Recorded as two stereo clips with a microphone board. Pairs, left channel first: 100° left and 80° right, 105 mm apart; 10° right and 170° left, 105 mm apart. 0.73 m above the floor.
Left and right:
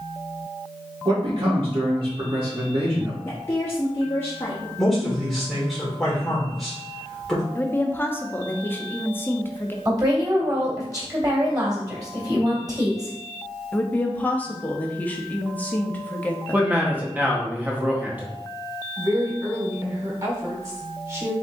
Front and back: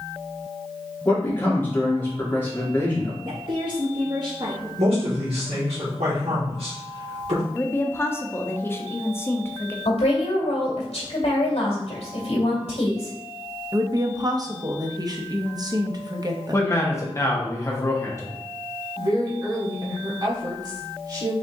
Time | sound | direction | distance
1.1 | a man speaking | 80° right | 2 m
3.2 | a woman speaking | 155° left | 0.9 m
4.8 | a man speaking | 170° right | 1.6 m
7.5 | a woman speaking | 45° left | 0.6 m
9.8 | a woman speaking | 25° right | 2.5 m
13.7 | a woman speaking | 165° left | 0.7 m
16.5 | a man speaking | 25° right | 1.0 m
19.0 | a woman speaking | 140° right | 1.6 m